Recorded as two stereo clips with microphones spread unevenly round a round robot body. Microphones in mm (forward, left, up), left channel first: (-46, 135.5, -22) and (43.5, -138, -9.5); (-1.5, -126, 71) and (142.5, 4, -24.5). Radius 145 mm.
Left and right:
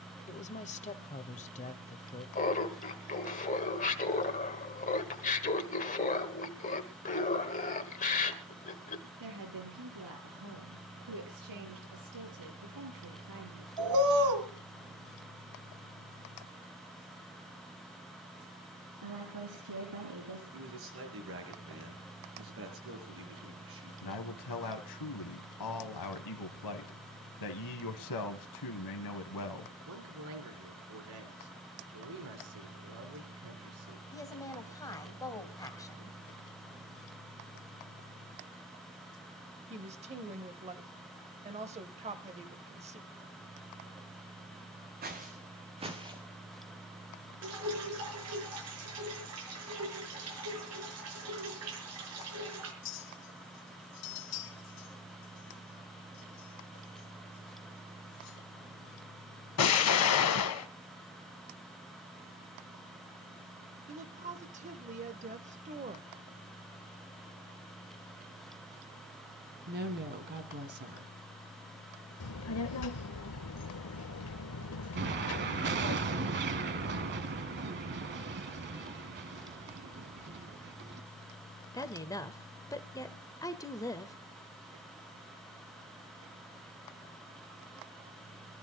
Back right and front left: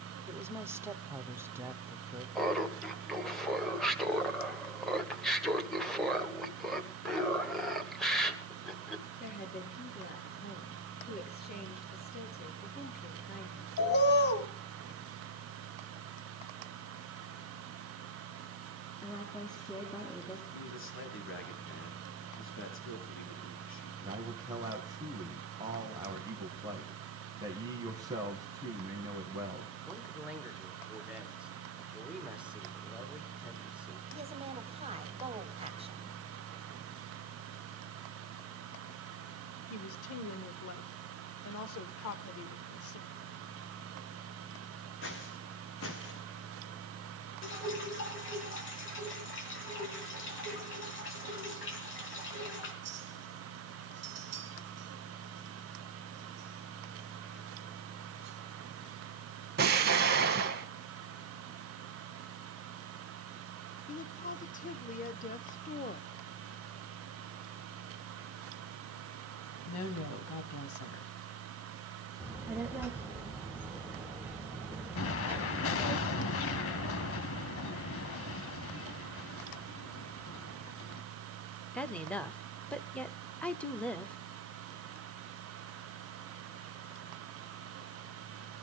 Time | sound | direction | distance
0.3 | a woman speaking | 60° left | 1.1 m
2.4 | laughter | 80° left | 1.5 m
9.2 | a woman speaking | 95° right | 6.5 m
13.8 | a bird | 100° right | 2 m
19.0 | a woman speaking | 60° right | 5 m
20.5 | a man speaking | 120° right | 6 m
24.0 | a man speaking | 100° left | 2.0 m
29.9 | a man speaking | 35° right | 2.5 m
34.1 | a woman speaking | 35° left | 2 m
39.7 | a woman speaking | 135° right | 1.4 m
45.0 | footsteps | 135° right | 2.5 m
47.4 | dripping | 110° right | 4 m
52.8 | a clink | 90° left | 2.5 m
59.6 | an explosion | 70° left | 1.3 m
63.9 | a woman speaking | 75° right | 0.9 m
69.7 | a woman speaking | 130° right | 3 m
72.2 | a child speaking | 95° left | 0.7 m
75.0 | an explosion | 130° right | 1.2 m
81.7 | a woman speaking | 55° left | 0.9 m